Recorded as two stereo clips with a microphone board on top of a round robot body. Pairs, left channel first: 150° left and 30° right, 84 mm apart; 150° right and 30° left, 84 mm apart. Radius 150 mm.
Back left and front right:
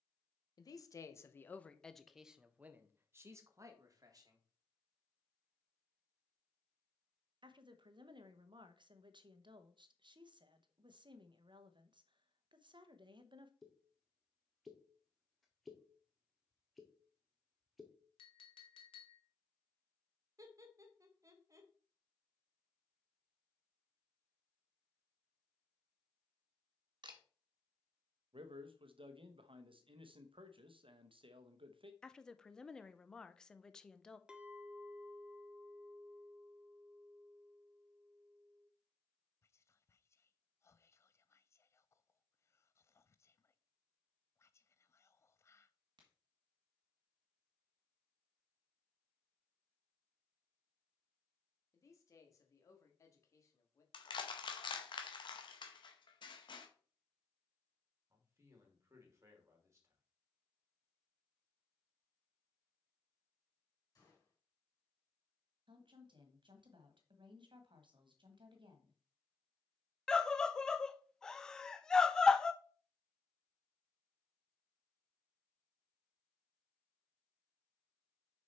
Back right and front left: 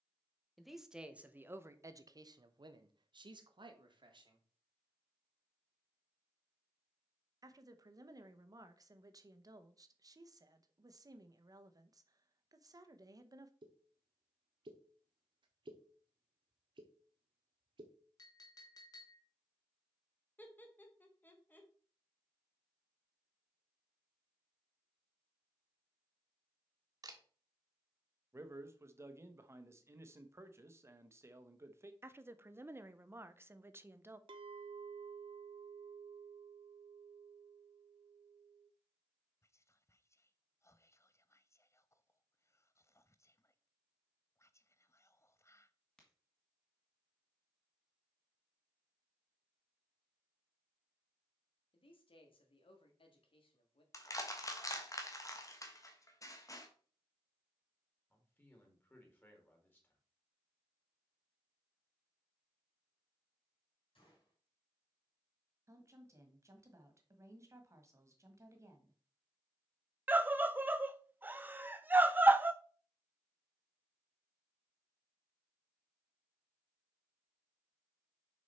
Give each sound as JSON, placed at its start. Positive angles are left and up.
{"t": 0.6, "sound": "a man speaking", "azimuth_deg": 120, "distance_m": 1.1}
{"t": 7.4, "sound": "a woman speaking", "azimuth_deg": -15, "distance_m": 0.9}
{"t": 13.6, "sound": "a pop", "azimuth_deg": 60, "distance_m": 1.0}
{"t": 18.2, "sound": "a clink", "azimuth_deg": 165, "distance_m": 1.4}
{"t": 20.4, "sound": "laughter", "azimuth_deg": -80, "distance_m": 1.4}
{"t": 27.0, "sound": "a camera shutter", "azimuth_deg": -10, "distance_m": 1.4}
{"t": 28.3, "sound": "a man speaking", "azimuth_deg": -30, "distance_m": 1.0}
{"t": 32.0, "sound": "a woman speaking", "azimuth_deg": 70, "distance_m": 0.8}
{"t": 34.3, "sound": "a clink", "azimuth_deg": 50, "distance_m": 0.6}
{"t": 39.4, "sound": "whispering", "azimuth_deg": 180, "distance_m": 0.8}
{"t": 46.0, "sound": "a crack", "azimuth_deg": -65, "distance_m": 1.3}
{"t": 51.7, "sound": "a man speaking", "azimuth_deg": -155, "distance_m": 1.8}
{"t": 53.9, "sound": "crushing", "azimuth_deg": 160, "distance_m": 1.5}
{"t": 58.1, "sound": "a man speaking", "azimuth_deg": -85, "distance_m": 2.5}
{"t": 64.0, "sound": "a gunshot", "azimuth_deg": -165, "distance_m": 4.5}
{"t": 65.7, "sound": "a woman speaking", "azimuth_deg": -25, "distance_m": 1.6}
{"t": 70.1, "sound": "a scream", "azimuth_deg": 75, "distance_m": 0.6}